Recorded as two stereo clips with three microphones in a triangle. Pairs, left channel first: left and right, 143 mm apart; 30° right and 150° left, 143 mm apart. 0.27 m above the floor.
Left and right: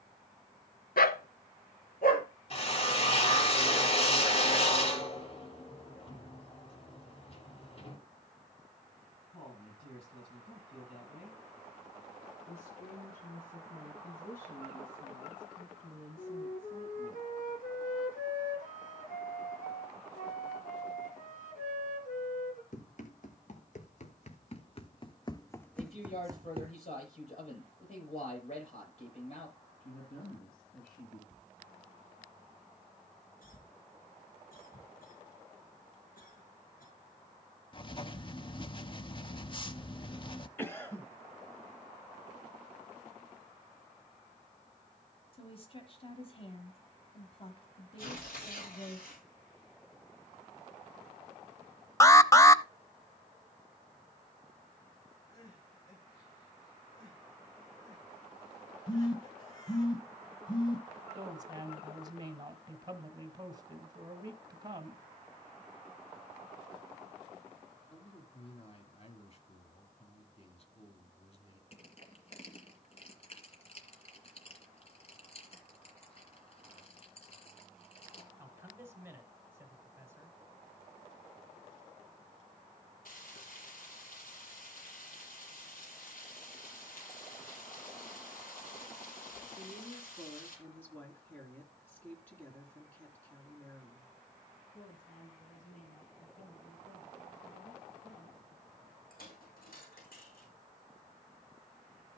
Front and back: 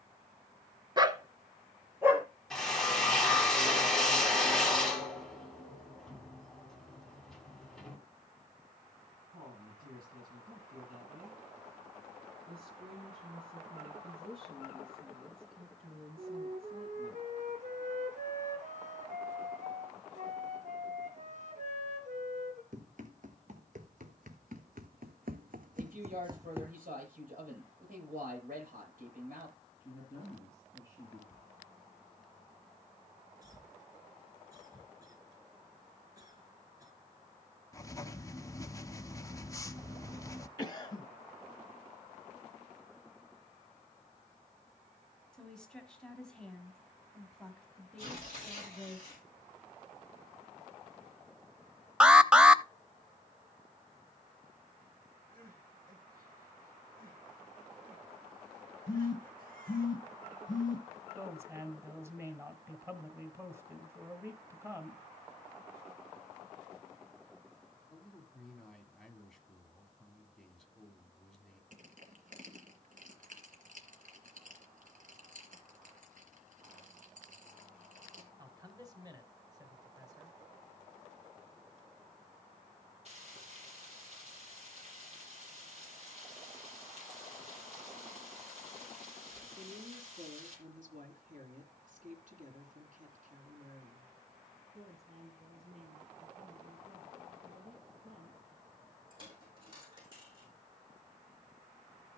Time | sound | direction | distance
1.0 | a dog barking | 90° left | 0.7 m
2.5 | a drill | 55° left | 2.5 m
9.3 | a man speaking | 130° left | 8.5 m
12.5 | a woman speaking | 100° left | 3.5 m
16.2 | a flute | 115° left | 2 m
22.7 | running footsteps | 120° left | 2.5 m
25.8 | a man speaking | 130° left | 9.5 m
29.8 | a woman speaking | 80° left | 5 m
31.3 | a squeak | 85° left | 3 m
33.4 | a cough | 85° left | 4 m
37.7 | writing | 35° left | 0.6 m
40.6 | a cough | 20° left | 1.8 m
45.3 | a woman speaking | 50° left | 1.8 m
48.0 | tearing paper | 105° left | 8.5 m
52.0 | an alarm | 75° left | 0.6 m
55.3 | crying | 150° left | 4.5 m
58.9 | a phone buzzing | 30° left | 2.5 m
61.1 | a woman speaking | 145° right | 1.5 m
67.9 | a man speaking | 55° left | 2 m
71.7 | crushing | 130° left | 2 m
78.4 | a man speaking | 155° right | 2.0 m
83.0 | frying | 105° left | 7 m
89.6 | a woman speaking | 165° left | 3 m
94.7 | a woman speaking | 105° left | 4 m
99.1 | a dropped coin | 95° left | 7 m